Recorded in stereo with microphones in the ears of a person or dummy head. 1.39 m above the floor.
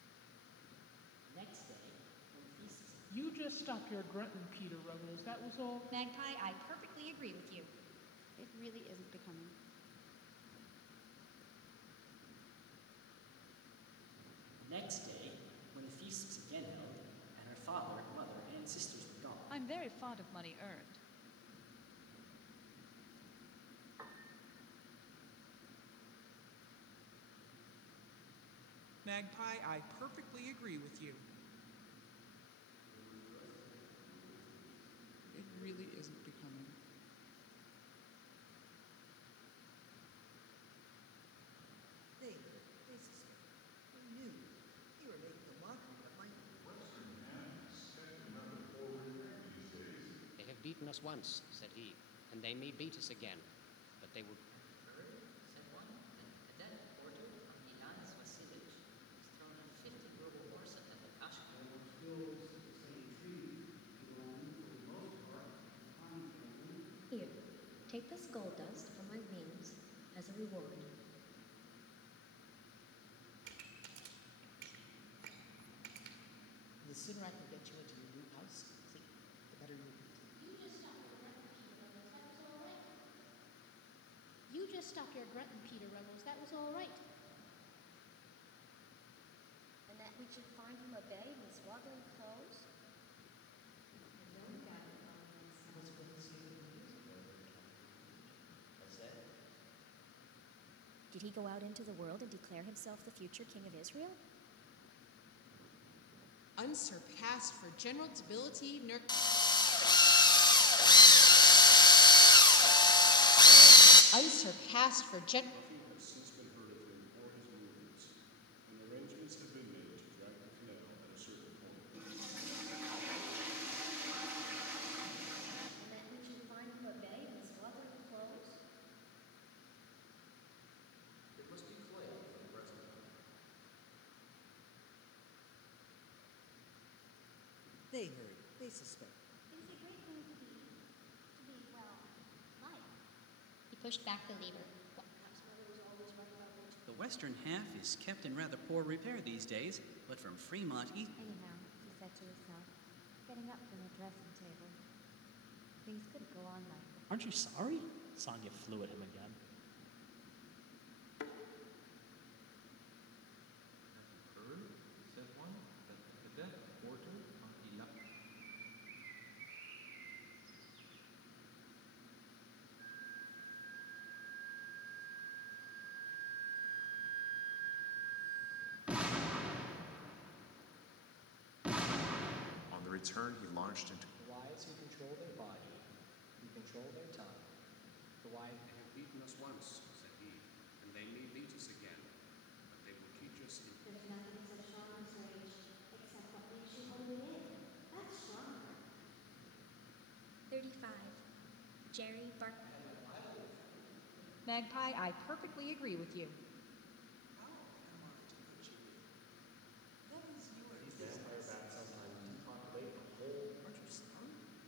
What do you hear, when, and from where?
1.2 s a man speaking: 55° right (ahead or behind), 2.5 m
3.1 s a woman speaking: 20° left (ahead or behind), 1.7 m
5.9 s a woman speaking: 40° right (ahead or behind), 1.6 m
8.4 s a woman speaking: 10° left (ahead or behind), 1.0 m
14.6 s a man speaking: 85° right, 2.5 m
19.5 s a woman speaking: 10° left (ahead or behind), 0.7 m
24.0 s a piano: 10° right (ahead or behind), 1.3 m
29.1 s a woman speaking: 60° right (ahead or behind), 0.9 m
32.8 s a man speaking: 65° left (ahead or behind), 7 m
35.3 s a woman speaking: 45° left (ahead or behind), 1.2 m
42.2 s a man speaking: 60° right (ahead or behind), 1.9 m
46.5 s a man speaking: 20° left (ahead or behind), 5.5 m
50.4 s a man speaking: 45° left (ahead or behind), 0.7 m
54.5 s a man speaking: 80° right, 4 m
61.5 s a man speaking: 45° left (ahead or behind), 5 m
67.1 s a woman speaking: 10° left (ahead or behind), 2.5 m
73.4 s a pop: 60° right (ahead or behind), 1.9 m
76.8 s a man speaking: 35° left (ahead or behind), 1.7 m
80.3 s a woman speaking: 35° right (ahead or behind), 9 m
84.5 s a woman speaking: 40° left (ahead or behind), 1.4 m
89.9 s a woman speaking: 15° right (ahead or behind), 2 m
94.2 s a woman speaking: 35° left (ahead or behind), 5.5 m
95.7 s a man speaking: 40° left (ahead or behind), 6.5 m
101.1 s a woman speaking: 50° right (ahead or behind), 0.5 m
106.6 s a woman speaking: 65° left (ahead or behind), 1.0 m
109.1 s a drill: 20° left (ahead or behind), 0.8 m
114.1 s a woman speaking: 35° left (ahead or behind), 1.0 m
115.5 s a man speaking: 60° right (ahead or behind), 3 m
121.9 s a toilet flushing: 15° right (ahead or behind), 1.9 m
125.8 s a woman speaking: 50° right (ahead or behind), 3 m
131.4 s a man speaking: 80° left, 5 m
137.9 s a man speaking: 30° left (ahead or behind), 0.7 m
139.5 s a woman speaking: 30° right (ahead or behind), 2.5 m
143.7 s a woman speaking: 40° left (ahead or behind), 1.7 m
145.1 s a woman speaking: 50° right (ahead or behind), 3.5 m
146.9 s a man speaking: 70° right (ahead or behind), 1.0 m
151.2 s a woman speaking: 20° right (ahead or behind), 1.6 m
157.1 s a man speaking: 35° right (ahead or behind), 0.9 m
161.2 s a thud: 60° left (ahead or behind), 1.6 m
163.9 s a man speaking: 85° right, 1.5 m
168.0 s a bird: 75° right (ahead or behind), 1.6 m
172.8 s a flute: 50° right (ahead or behind), 2.5 m
178.9 s an explosion: 10° right (ahead or behind), 1.8 m
182.7 s a man speaking: 75° left (ahead or behind), 1.3 m
184.2 s a man speaking: 20° right (ahead or behind), 2.5 m
188.7 s a man speaking: 60° left (ahead or behind), 2.5 m
193.8 s a woman speaking: 20° left (ahead or behind), 3.5 m
200.5 s a woman speaking: 50° right (ahead or behind), 1.3 m
202.6 s a man speaking: 50° left (ahead or behind), 7 m
204.5 s a woman speaking: 30° left (ahead or behind), 1.1 m
207.4 s a woman speaking: 70° right (ahead or behind), 2.5 m
210.8 s a man speaking: 40° right (ahead or behind), 4 m
213.6 s a man speaking: 70° left (ahead or behind), 2.5 m